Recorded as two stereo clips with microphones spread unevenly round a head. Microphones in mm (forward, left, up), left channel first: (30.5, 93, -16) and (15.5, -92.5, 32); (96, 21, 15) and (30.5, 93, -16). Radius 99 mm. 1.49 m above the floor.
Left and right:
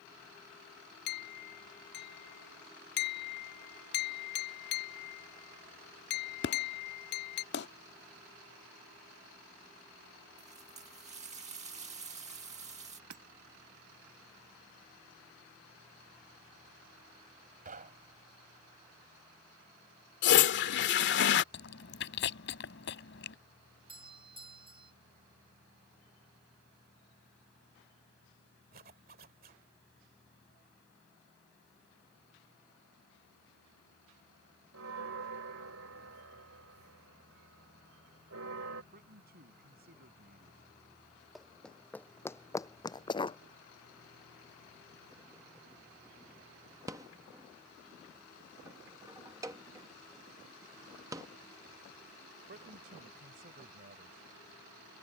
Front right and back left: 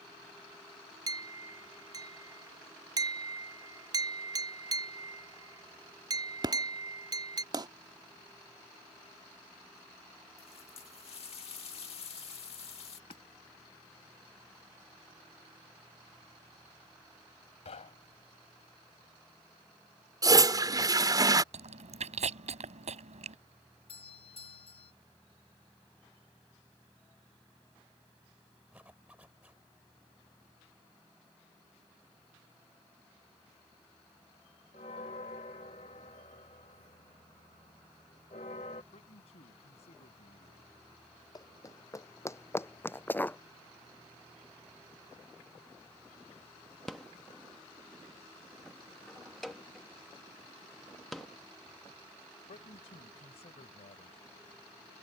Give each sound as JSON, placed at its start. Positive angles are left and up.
{"t": 1.1, "sound": "a clink", "azimuth_deg": 80}
{"t": 6.4, "sound": "an explosion", "azimuth_deg": 85}
{"t": 10.4, "sound": "a running tap", "azimuth_deg": -45}
{"t": 13.1, "sound": "hammering", "azimuth_deg": -100}
{"t": 17.6, "sound": "knocking", "azimuth_deg": -50}
{"t": 20.2, "sound": "a toilet flushing", "azimuth_deg": 75}
{"t": 21.5, "sound": "chewing", "azimuth_deg": 125}
{"t": 23.9, "sound": "a doorbell", "azimuth_deg": -30}
{"t": 28.7, "sound": "a zipper", "azimuth_deg": -140}
{"t": 34.7, "sound": "a bell", "azimuth_deg": -90}
{"t": 38.9, "sound": "a man speaking", "azimuth_deg": -55}
{"t": 41.4, "sound": "running footsteps", "azimuth_deg": -10}
{"t": 46.9, "sound": "a rattle", "azimuth_deg": -95}
{"t": 52.5, "sound": "a man speaking", "azimuth_deg": -55}